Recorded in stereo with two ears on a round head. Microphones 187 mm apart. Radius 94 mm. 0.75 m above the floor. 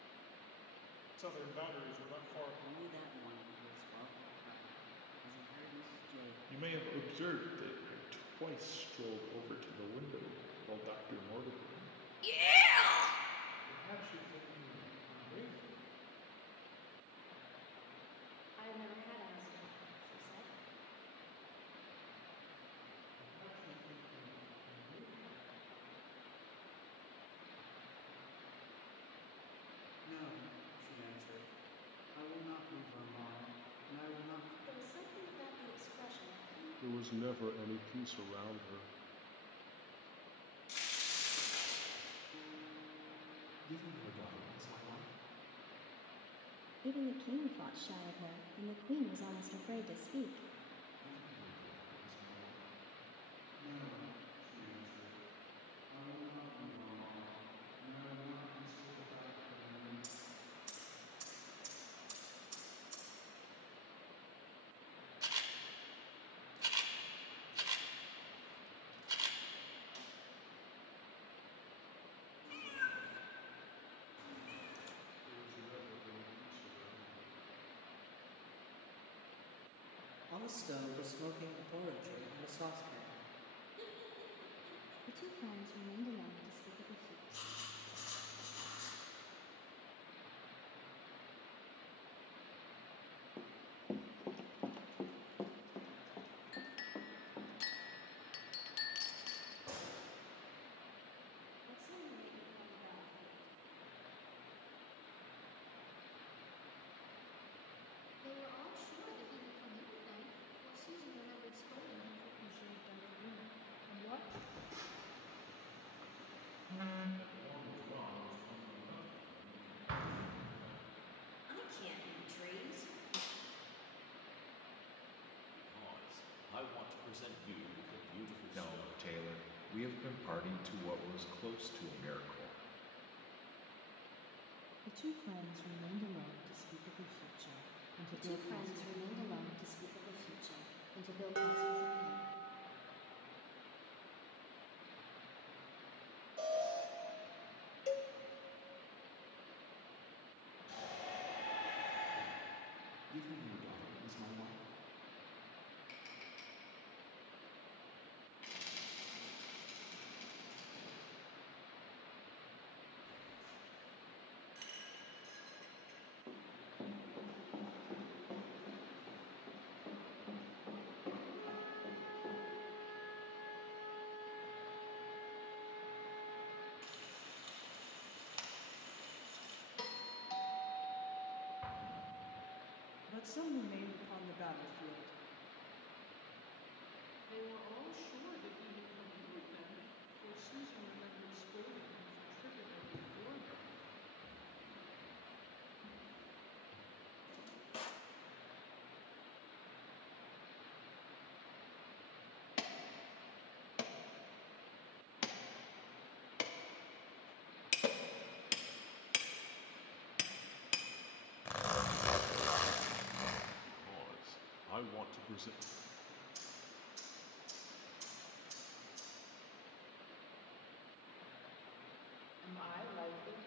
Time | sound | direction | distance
1.2 | a man speaking | 30° left (ahead or behind) | 1.7 m
2.6 | a man speaking | 60° right (ahead or behind) | 1.0 m
6.5 | a man speaking | 35° right (ahead or behind) | 1.0 m
12.2 | a shout | 35° left (ahead or behind) | 0.5 m
13.7 | a man speaking | 40° left (ahead or behind) | 2 m
18.6 | a woman speaking | 10° left (ahead or behind) | 2 m
23.2 | a man speaking | 35° right (ahead or behind) | 3.5 m
30.0 | a man speaking | 75° left (ahead or behind) | 1.9 m
34.7 | a woman speaking | 35° left (ahead or behind) | 2.5 m
36.8 | a man speaking | 20° right (ahead or behind) | 0.6 m
40.7 | a crack | 60° left (ahead or behind) | 5 m
42.3 | a guitar | 5° left (ahead or behind) | 2 m
43.6 | a man speaking | 60° left (ahead or behind) | 2 m
46.8 | a woman speaking | 25° right (ahead or behind) | 0.8 m
51.0 | a man speaking | 65° right (ahead or behind) | 2.5 m
53.6 | a man speaking | 50° right (ahead or behind) | 4.5 m
60.0 | ticking | 80° right | 3.5 m
65.2 | a camera shutter | 15° right (ahead or behind) | 0.6 m
70.0 | a snare drum | 55° right (ahead or behind) | 1.5 m
72.5 | a cat meowing | 85° left | 1.1 m
75.3 | a man speaking | 10° left (ahead or behind) | 3 m
80.3 | a man speaking | 45° right (ahead or behind) | 1.3 m
83.8 | laughter | 40° right (ahead or behind) | 2.5 m
85.1 | a woman speaking | 20° left (ahead or behind) | 0.7 m
87.3 | writing | 75° left (ahead or behind) | 3 m
93.4 | running footsteps | 10° right (ahead or behind) | 0.7 m
96.5 | a clink | 65° left (ahead or behind) | 0.8 m
99.7 | a gunshot | 15° right (ahead or behind) | 3.5 m
101.6 | a woman speaking | 45° right (ahead or behind) | 2 m
108.2 | a woman speaking | 25° left (ahead or behind) | 3 m
112.4 | a woman speaking | 35° left (ahead or behind) | 0.8 m
114.3 | a phone buzzing | 15° right (ahead or behind) | 0.8 m
117.2 | a man speaking | 45° right (ahead or behind) | 3 m
119.9 | an explosion | 65° right (ahead or behind) | 0.7 m
121.5 | a woman speaking | 40° left (ahead or behind) | 3 m
123.1 | a snare drum | 40° left (ahead or behind) | 1.3 m
125.6 | a man speaking | 35° left (ahead or behind) | 1.6 m
128.5 | a man speaking | 5° left (ahead or behind) | 1.2 m
134.9 | a woman speaking | 25° right (ahead or behind) | 0.6 m
138.1 | a woman speaking | 10° left (ahead or behind) | 1.2 m
141.3 | dishes clattering | 60° right (ahead or behind) | 1.6 m
146.4 | an alarm | 25° right (ahead or behind) | 0.9 m
147.9 | a cowbell | 35° left (ahead or behind) | 1.2 m
150.7 | a shout | 80° left | 4.5 m
153.1 | a man speaking | 35° right (ahead or behind) | 2 m
155.9 | tapping | 75° left (ahead or behind) | 3 m
158.4 | frying | 10° left (ahead or behind) | 2.5 m
163.1 | a phone buzzing | 15° left (ahead or behind) | 1.3 m
164.6 | a clink | 50° right (ahead or behind) | 1.5 m
166.3 | running footsteps | 20° right (ahead or behind) | 2.5 m
171.3 | a flute | 40° left (ahead or behind) | 4.5 m
176.8 | frying | 30° right (ahead or behind) | 1.5 m
179.8 | a doorbell | 20° left (ahead or behind) | 1.0 m
181.6 | an explosion | 10° right (ahead or behind) | 0.5 m
183.1 | a woman speaking | 45° left (ahead or behind) | 0.9 m
187.3 | a woman speaking | 80° left | 2.5 m
192.8 | footsteps | 15° right (ahead or behind) | 2 m
197.3 | a drawer | 25° left (ahead or behind) | 0.7 m
202.6 | an alarm | 60° left (ahead or behind) | 1.0 m
207.7 | hammering | 40° left (ahead or behind) | 0.8 m
211.4 | a zipper | 10° left (ahead or behind) | 0.5 m
213.7 | a man speaking | 25° left (ahead or behind) | 0.7 m
215.6 | ticking | 30° right (ahead or behind) | 3 m
222.4 | a woman speaking | 45° left (ahead or behind) | 2.5 m